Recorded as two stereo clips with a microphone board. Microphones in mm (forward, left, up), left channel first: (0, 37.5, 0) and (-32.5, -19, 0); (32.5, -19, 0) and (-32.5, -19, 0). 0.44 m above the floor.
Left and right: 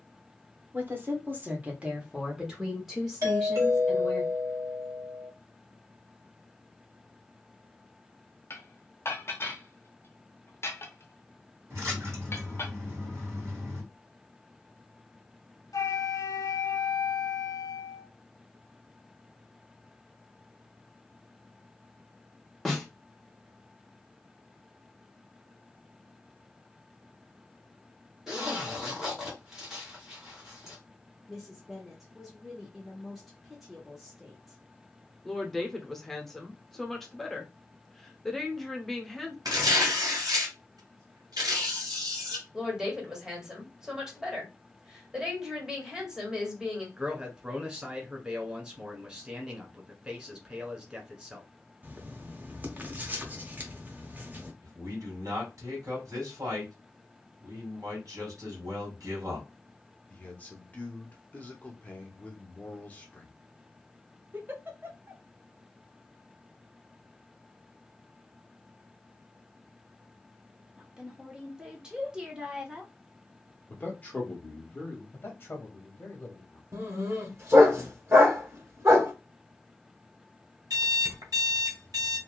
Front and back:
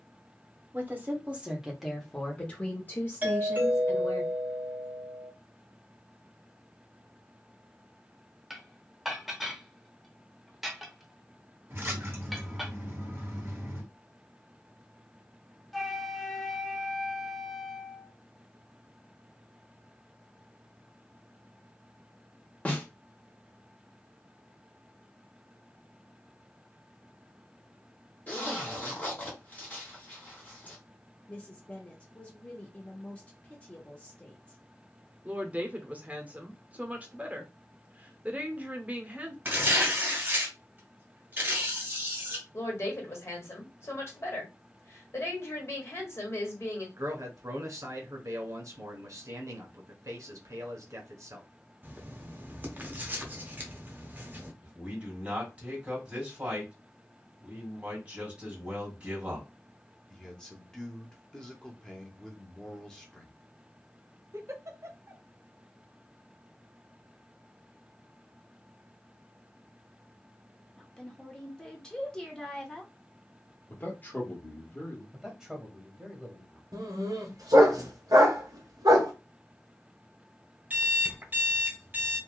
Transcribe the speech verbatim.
With a simple circuit, therefore, between two stations and where Missus Bennet was really in a most pitiable state. Lord David was handsome, so much the better. The danger in being handsome... Lord David was handsome, so much the better. The danger in being handsome is being... The girl had thrown aside her veil once more and was standing up with her face as pale as death itself. If we do not take up this fight, we might just as well give up. He had subdued physical pain with moral strength. Not been hoarding food too, dear Diva. But that troubled me very little. But that troubled me very little. Mm-hmm.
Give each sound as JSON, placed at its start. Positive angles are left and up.
{"t": 0.7, "sound": "a woman speaking", "azimuth_deg": -145, "distance_m": 1.2}
{"t": 3.2, "sound": "a doorbell", "azimuth_deg": -125, "distance_m": 1.8}
{"t": 8.5, "sound": "dishes clattering", "azimuth_deg": 90, "distance_m": 0.6}
{"t": 11.7, "sound": "a splash", "azimuth_deg": -140, "distance_m": 2.0}
{"t": 15.7, "sound": "a flute", "azimuth_deg": 90, "distance_m": 0.5}
{"t": 22.6, "sound": "a snare drum", "azimuth_deg": -20, "distance_m": 1.0}
{"t": 28.3, "sound": "a zipper", "azimuth_deg": -40, "distance_m": 1.6}
{"t": 31.3, "sound": "a woman speaking", "azimuth_deg": -35, "distance_m": 0.9}
{"t": 35.2, "sound": "a woman speaking", "azimuth_deg": 140, "distance_m": 0.8}
{"t": 39.5, "sound": "tearing paper", "azimuth_deg": -120, "distance_m": 1.9}
{"t": 42.5, "sound": "a woman speaking", "azimuth_deg": -40, "distance_m": 1.4}
{"t": 47.0, "sound": "a man speaking", "azimuth_deg": 170, "distance_m": 1.4}
{"t": 51.8, "sound": "writing", "azimuth_deg": -150, "distance_m": 0.7}
{"t": 54.6, "sound": "a man speaking", "azimuth_deg": -115, "distance_m": 2.0}
{"t": 60.1, "sound": "a man speaking", "azimuth_deg": 60, "distance_m": 0.7}
{"t": 64.3, "sound": "a giggle", "azimuth_deg": -165, "distance_m": 0.6}
{"t": 70.8, "sound": "a woman speaking", "azimuth_deg": -60, "distance_m": 0.8}
{"t": 73.7, "sound": "a man speaking", "azimuth_deg": 20, "distance_m": 1.0}
{"t": 75.1, "sound": "a man speaking", "azimuth_deg": 95, "distance_m": 0.9}
{"t": 76.7, "sound": "a dog barking", "azimuth_deg": -165, "distance_m": 1.3}
{"t": 80.7, "sound": "an alarm clock", "azimuth_deg": -120, "distance_m": 1.9}